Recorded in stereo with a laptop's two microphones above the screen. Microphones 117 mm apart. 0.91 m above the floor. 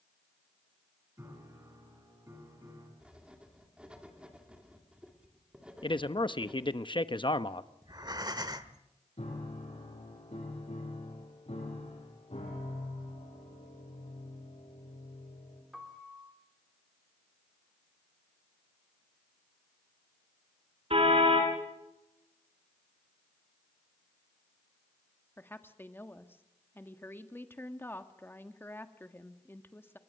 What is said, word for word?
It is a mercy he didn't shake his arm off. Perhaps they know us, and he hurriedly turned off, drawing her after him into a cell.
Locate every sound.
1.2 s a piano: 25° right (ahead or behind), 4.5 m
3.0 s writing: 10° right (ahead or behind), 2.5 m
5.8 s a man speaking: 45° left (ahead or behind), 1.0 m
7.8 s breathing: 35° right (ahead or behind), 1.0 m
9.2 s a piano: 60° left (ahead or behind), 5 m
15.7 s a piano: 5° right (ahead or behind), 2.5 m
20.9 s a car horn: 55° right (ahead or behind), 5 m
25.4 s a woman speaking: 20° left (ahead or behind), 1.6 m